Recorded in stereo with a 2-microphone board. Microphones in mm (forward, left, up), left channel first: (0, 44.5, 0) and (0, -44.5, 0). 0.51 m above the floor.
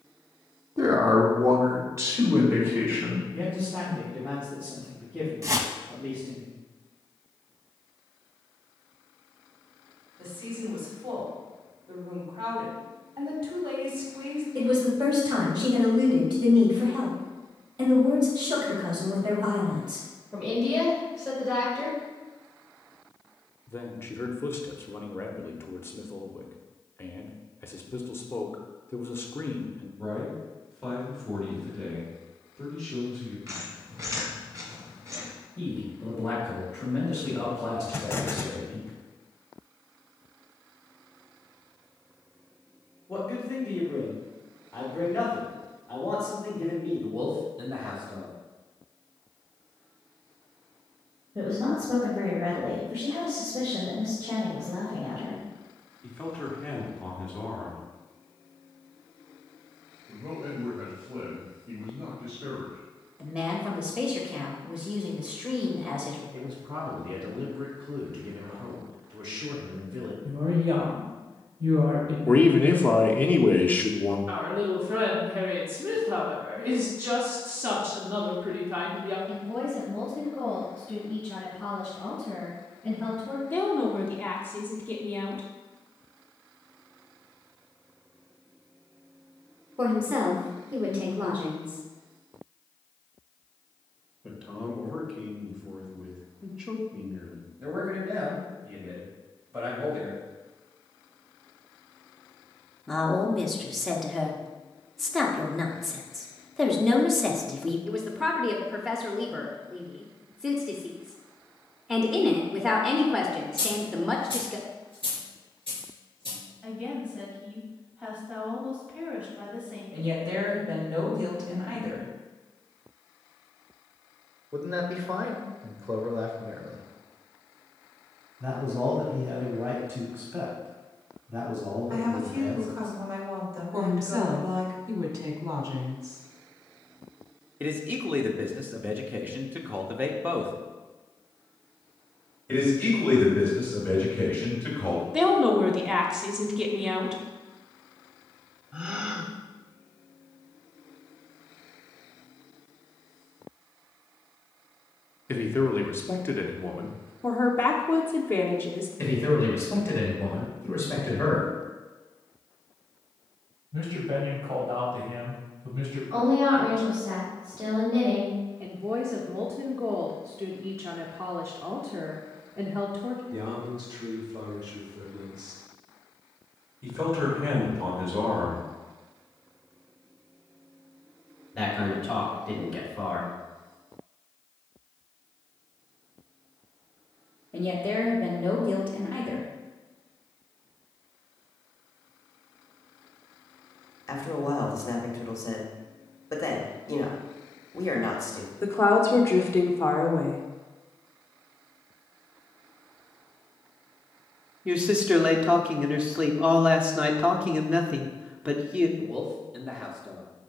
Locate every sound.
0.8 s a man speaking: 40° right (ahead or behind), 0.8 m; by 3.2 s 25° right (ahead or behind), 2.5 m
3.3 s a man speaking: 20° right (ahead or behind), 3 m
5.4 s a whoosh: 40° right (ahead or behind), 0.6 m
10.2 s a woman speaking: 70° right (ahead or behind), 2.5 m
14.6 s a woman speaking: 55° right (ahead or behind), 3 m
20.3 s a woman speaking: 5° right (ahead or behind), 2 m
23.7 s a man speaking: 30° left (ahead or behind), 0.8 m
30.0 s a man speaking: centre (ahead or behind), 2 m
33.5 s a squeak: 35° right (ahead or behind), 1.4 m
35.6 s a man speaking: 10° left (ahead or behind), 2 m
37.9 s an explosion: 30° left (ahead or behind), 0.6 m
43.1 s a man speaking: 15° left (ahead or behind), 1.7 m
47.0 s a man speaking: 55° right (ahead or behind), 3 m
51.4 s a woman speaking: 35° right (ahead or behind), 1.9 m
56.0 s a man speaking: 15° left (ahead or behind), 1.5 m
60.1 s a man speaking: 40° right (ahead or behind), 1.7 m
63.2 s a woman speaking: 10° right (ahead or behind), 1.7 m
66.3 s a man speaking: 55° right (ahead or behind), 1.6 m
70.2 s a woman speaking: 65° right (ahead or behind), 1.8 m
72.3 s a man speaking: 20° left (ahead or behind), 0.7 m
74.3 s a woman speaking: 25° right (ahead or behind), 1.2 m
79.3 s a woman speaking: 10° left (ahead or behind), 3 m
83.5 s a woman speaking: 20° left (ahead or behind), 0.9 m
89.8 s a woman speaking: 50° right (ahead or behind), 1.2 m
94.2 s a man speaking: 5° right (ahead or behind), 1.5 m
97.6 s a man speaking: 30° right (ahead or behind), 2.5 m
102.9 s a woman speaking: centre (ahead or behind), 0.8 m
107.9 s a woman speaking: 10° right (ahead or behind), 0.8 m
113.6 s a dropped coin: 85° right, 3 m
116.6 s a woman speaking: 15° right (ahead or behind), 2.5 m
119.9 s a woman speaking: 50° right (ahead or behind), 3 m
124.5 s a man speaking: 35° right (ahead or behind), 1.1 m
128.4 s a man speaking: 30° right (ahead or behind), 1.3 m
131.9 s a woman speaking: 40° right (ahead or behind), 2.0 m
133.7 s a woman speaking: 40° right (ahead or behind), 1.2 m
137.6 s a man speaking: 20° right (ahead or behind), 0.8 m
142.5 s a man speaking: 20° left (ahead or behind), 2 m
145.1 s a woman speaking: 10° right (ahead or behind), 0.9 m
148.7 s a gasp: 15° right (ahead or behind), 0.7 m
155.3 s a man speaking: 25° left (ahead or behind), 0.7 m
157.2 s a woman speaking: 30° left (ahead or behind), 0.8 m
159.0 s a man speaking: 30° left (ahead or behind), 1.8 m
163.7 s a man speaking: 70° right (ahead or behind), 3 m
166.1 s a woman speaking: 55° right (ahead or behind), 2.5 m
168.6 s a woman speaking: 30° right (ahead or behind), 0.7 m
173.3 s a man speaking: 50° right (ahead or behind), 2 m
176.8 s a man speaking: 35° right (ahead or behind), 2 m
181.5 s a man speaking: 5° left (ahead or behind), 2 m
187.5 s a woman speaking: 20° left (ahead or behind), 1.4 m
194.1 s a man speaking: 40° left (ahead or behind), 1.1 m
198.6 s a woman speaking: 30° left (ahead or behind), 0.8 m
204.7 s a man speaking: 15° right (ahead or behind), 0.6 m
209.0 s a man speaking: 5° right (ahead or behind), 0.9 m